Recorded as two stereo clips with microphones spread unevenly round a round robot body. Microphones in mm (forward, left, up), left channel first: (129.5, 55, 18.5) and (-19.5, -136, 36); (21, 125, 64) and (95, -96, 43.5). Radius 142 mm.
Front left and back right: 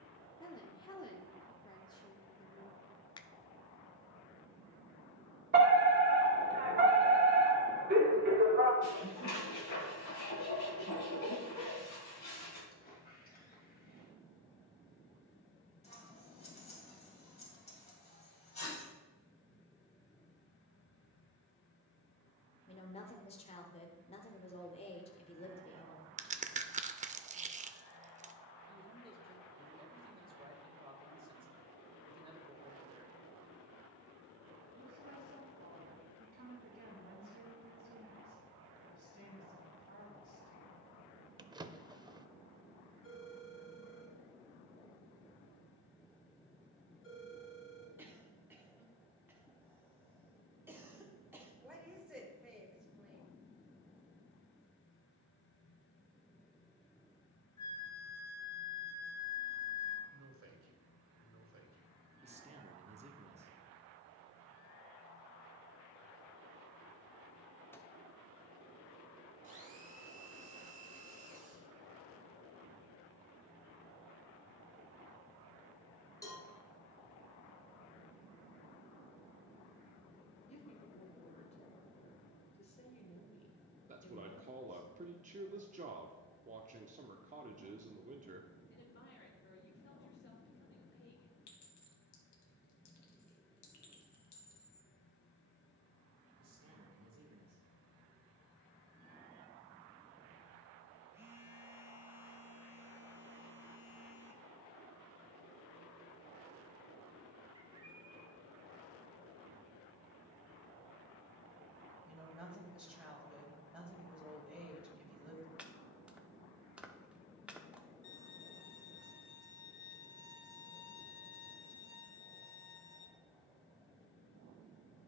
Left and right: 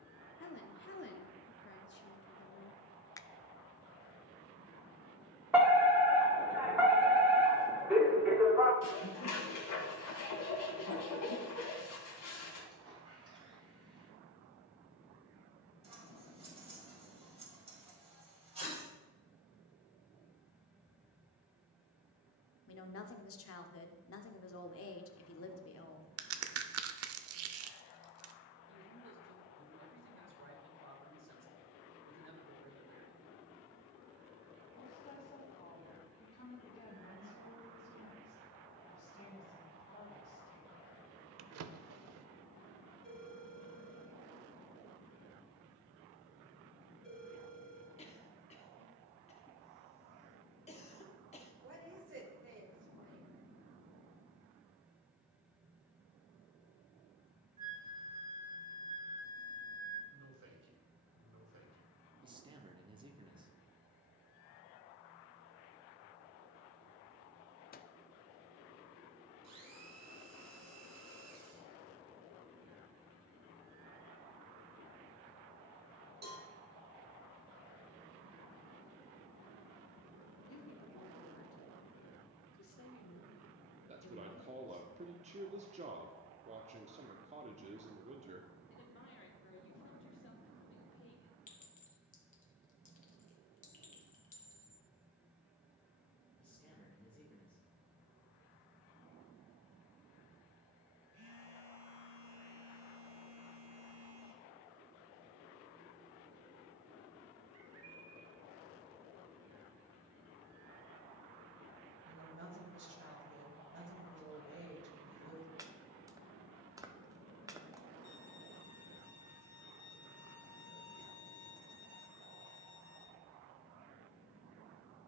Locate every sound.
0.4 s a woman speaking: 110° left, 0.8 m
3.2 s a finger snap: 40° left, 0.5 m
5.5 s a fire alarm: 140° right, 2 m
8.8 s dishes clattering: 110° left, 3 m
12.7 s a squeak: straight ahead, 3.5 m
15.8 s scissors: 10° right, 3.5 m
18.6 s a cough: 60° left, 3 m
22.7 s a woman speaking: 110° left, 1.1 m
26.2 s a crack: 65° right, 0.7 m
28.7 s a man speaking: 60° right, 2.5 m
34.7 s a woman speaking: 175° left, 4 m
41.4 s a drawer: 55° right, 0.5 m
43.0 s a phone ringing: 15° left, 3.5 m
48.0 s a cough: 150° left, 1.3 m
51.6 s a woman speaking: 40° right, 4 m
57.6 s a flute: 20° right, 4 m
60.1 s a man speaking: 100° right, 2 m
62.2 s a man speaking: 95° right, 1.1 m
67.7 s a microwave: 115° left, 0.5 m
69.4 s a blender: 70° right, 2 m
76.2 s a cowbell: 25° right, 1.9 m
80.5 s a woman speaking: 110° left, 1.5 m
83.9 s a man speaking: 85° right, 0.8 m
88.7 s a woman speaking: 85° left, 1.4 m
91.5 s a clink: 50° left, 1.8 m
96.4 s a man speaking: 165° right, 1.9 m
101.1 s a phone buzzing: 50° right, 1.3 m
107.5 s a bird: 55° right, 1.5 m
112.0 s a woman speaking: 40° right, 3 m
115.6 s chopping: 40° right, 0.9 m
118.0 s a violin: 95° left, 1.8 m